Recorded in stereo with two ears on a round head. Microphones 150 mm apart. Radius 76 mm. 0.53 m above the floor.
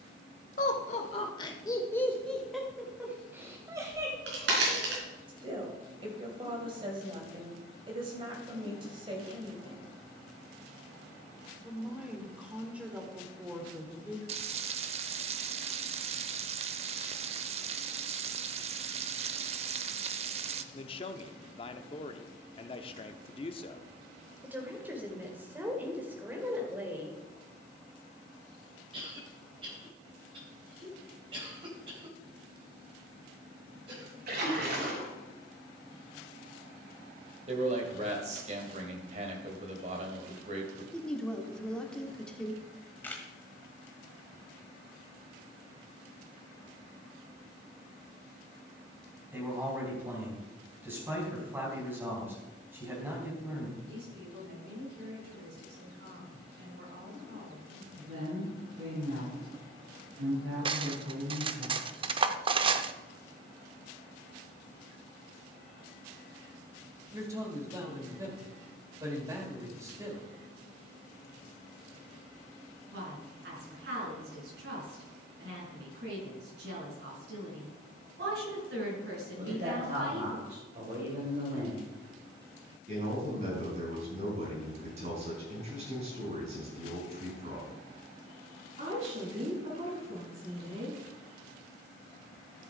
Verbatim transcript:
Still, if your father says nothing, it is not for me to say anything. The mind conjured up before her the vision. Then show me thine authority and thy strength to do so. The directors admit so indiscriminately. They were like rats scampering in panic over the bottom of the grapefruit. He dwelt with reluctant attention. They were already playing. Despite her flabby resolves, she had not yet learned. These people had many characteristics in common, and were all called. Then they knelt, and bowed their golden heads. Your tongue is bound in heaven, but in battle it is still. While, as for Halley's distrust, and Anthony Craven's jealous hostility, why should a third person Look be bound by each? Away in the lane. In all the meadow there was nobody who could tell such interesting stories as the old tree frog. I shall be a butterfly someday.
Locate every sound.
0.6 s laughter: 50° left (ahead or behind), 1.7 m; by 4.9 s 25° right (ahead or behind), 3.5 m
3.9 s a crack: 70° right (ahead or behind), 4 m
5.3 s a woman speaking: 30° right (ahead or behind), 2.5 m
11.6 s a woman speaking: 10° right (ahead or behind), 1.9 m
14.3 s frying: 35° right (ahead or behind), 0.5 m
20.7 s a man speaking: 35° left (ahead or behind), 0.8 m
24.4 s a woman speaking: 10° right (ahead or behind), 2 m
28.9 s a cough: 30° right (ahead or behind), 3 m
34.3 s a splash: 65° right (ahead or behind), 3.5 m
37.5 s a man speaking: 40° right (ahead or behind), 2 m
40.9 s a woman speaking: 5° left (ahead or behind), 1.5 m
42.6 s a camera shutter: 10° left (ahead or behind), 1.4 m
49.3 s a man speaking: 10° right (ahead or behind), 4 m
53.9 s a woman speaking: 75° right (ahead or behind), 5 m
57.9 s a woman speaking: 70° right (ahead or behind), 6 m
60.6 s cutlery clinking: 30° right (ahead or behind), 0.6 m
67.1 s a man speaking: 20° right (ahead or behind), 2 m
72.9 s a woman speaking: 65° right (ahead or behind), 5 m
79.4 s a man speaking: 45° right (ahead or behind), 3 m
82.9 s a man speaking: 40° right (ahead or behind), 5.5 m
88.8 s a woman speaking: 40° right (ahead or behind), 4.5 m